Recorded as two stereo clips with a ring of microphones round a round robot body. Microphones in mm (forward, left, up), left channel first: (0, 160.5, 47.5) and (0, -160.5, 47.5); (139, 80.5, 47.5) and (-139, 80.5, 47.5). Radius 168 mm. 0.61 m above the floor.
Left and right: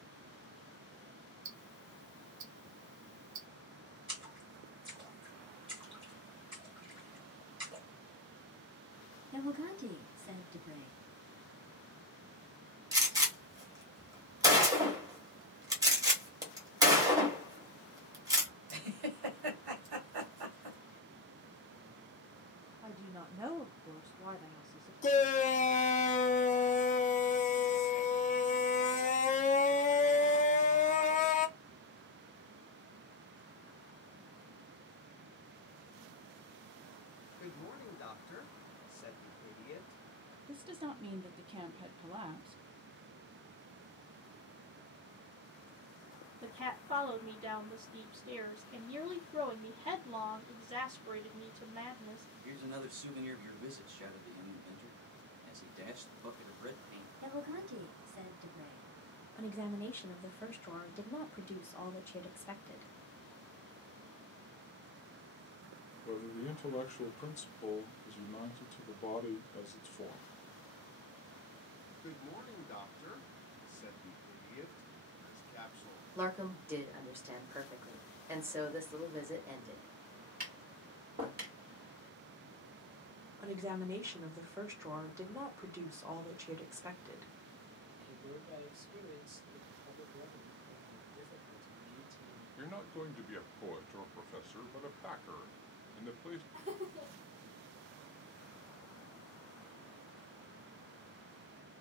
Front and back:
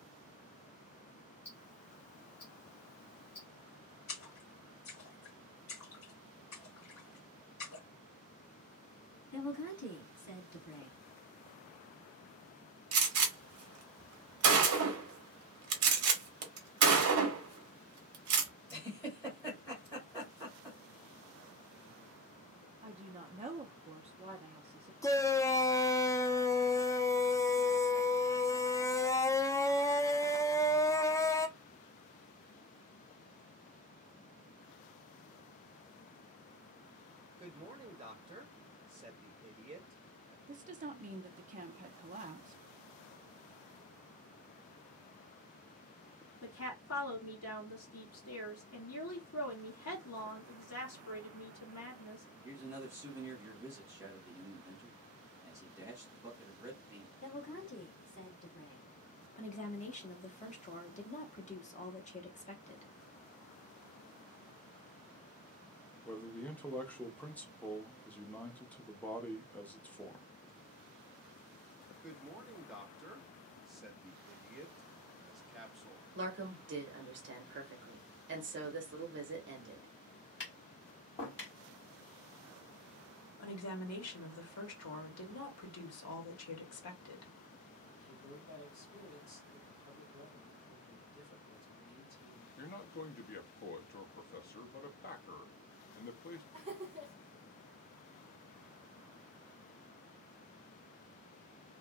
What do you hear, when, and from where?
1.4 s ticking: 75° right, 0.6 m
4.1 s a splash: 20° right, 1.5 m
9.3 s a woman speaking: 30° right, 2 m
12.9 s a gunshot: 165° right, 0.9 m
18.7 s a giggle: 85° right, 1.4 m
22.8 s a woman speaking: 155° right, 0.5 m
25.0 s a shout: 65° left, 0.6 m
37.4 s a man speaking: 120° left, 0.8 m
40.5 s a woman speaking: 150° right, 0.6 m
46.4 s a woman speaking: 25° right, 1.9 m
52.4 s a man speaking: 100° right, 1.5 m
57.2 s a woman speaking: 65° right, 1.3 m
59.4 s a woman speaking: 15° left, 0.9 m
66.0 s a man speaking: 75° left, 0.7 m
72.0 s a man speaking: 90° left, 1.3 m
76.2 s a woman speaking: 170° right, 1.0 m
80.4 s tapping: 35° right, 1.8 m
83.4 s a woman speaking: 10° right, 1.1 m
88.0 s a man speaking: 40° right, 1.9 m
92.6 s a man speaking: straight ahead, 0.6 m
96.5 s laughter: 140° right, 0.9 m